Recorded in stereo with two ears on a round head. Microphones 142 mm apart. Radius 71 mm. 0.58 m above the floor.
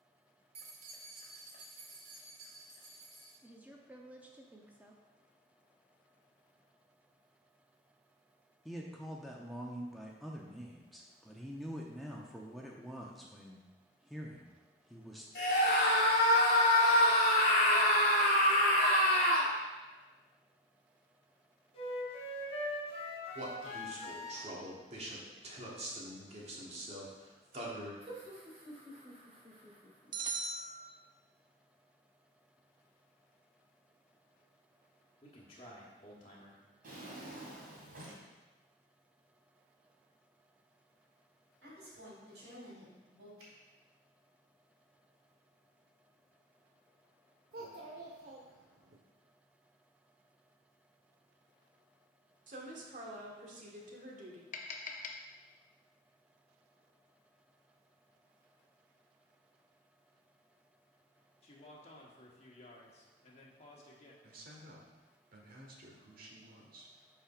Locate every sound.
0.6 s keys jangling: 45° right (ahead or behind), 1.0 m; by 3.3 s 65° right (ahead or behind), 3.5 m
3.4 s a woman speaking: 10° right (ahead or behind), 0.7 m
8.7 s a man speaking: centre (ahead or behind), 0.6 m
15.3 s a scream: 50° left (ahead or behind), 1.4 m
21.7 s a flute: 35° left (ahead or behind), 1.8 m
23.4 s a man speaking: 40° right (ahead or behind), 1.6 m
28.0 s laughter: 40° right (ahead or behind), 2.5 m
30.1 s a bell: 30° right (ahead or behind), 0.5 m
35.2 s a man speaking: 30° left (ahead or behind), 1.3 m
36.8 s a drawer: 55° right (ahead or behind), 2.5 m
41.6 s a woman speaking: 75° right (ahead or behind), 4 m
43.4 s a finger snap: 80° right, 4 m
47.5 s a child speaking: 60° right (ahead or behind), 0.9 m
52.5 s a woman speaking: 50° right (ahead or behind), 1.6 m
54.5 s tapping: 45° left (ahead or behind), 0.7 m
61.4 s a man speaking: 40° left (ahead or behind), 1.4 m
64.2 s a man speaking: 60° right (ahead or behind), 1.4 m